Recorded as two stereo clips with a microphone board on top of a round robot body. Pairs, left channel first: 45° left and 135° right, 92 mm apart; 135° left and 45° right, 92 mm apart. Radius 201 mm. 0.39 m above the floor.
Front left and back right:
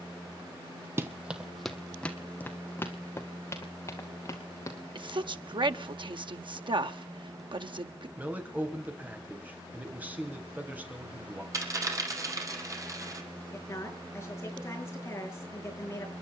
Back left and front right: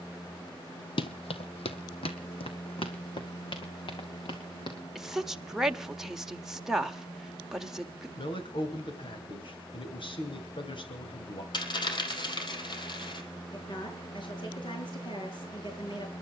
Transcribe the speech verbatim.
It's such dreadful tasting stuff, but it's a... Malik opened the package, and it was sealed Featherstone had blocked. If not, I shall take the diamonds to Paris and get them made up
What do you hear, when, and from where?
1.0 s running footsteps: 160° left, 1.1 m; by 4.8 s 100° left, 4.5 m
5.0 s a woman speaking: 130° right, 1.9 m
8.2 s a man speaking: 155° left, 3 m
11.5 s a dropped coin: 170° left, 3 m
13.5 s a woman speaking: 105° left, 7.5 m